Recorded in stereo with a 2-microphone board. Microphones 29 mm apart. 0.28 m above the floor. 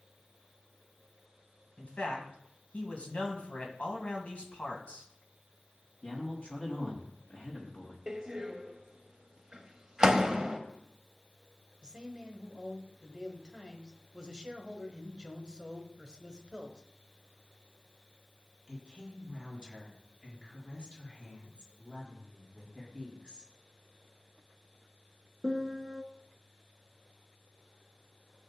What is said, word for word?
In fact, he was known for it all around these parts. The animal trotted on, ahead of the boy. It too. The same man who owned the Daily Times was a shareholder in Jones Soap or Smith's Pills. They came round her and caressed her hands lovingly with their beaks.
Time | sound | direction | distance
1.8 | a man speaking | 50° left (ahead or behind) | 2 m
6.0 | a man speaking | 50° left (ahead or behind) | 3 m
8.1 | a door slam | 25° right (ahead or behind) | 0.7 m
11.8 | a man speaking | 30° right (ahead or behind) | 1.1 m
18.7 | a woman speaking | 50° left (ahead or behind) | 3.5 m
25.4 | a piano | 25° right (ahead or behind) | 0.6 m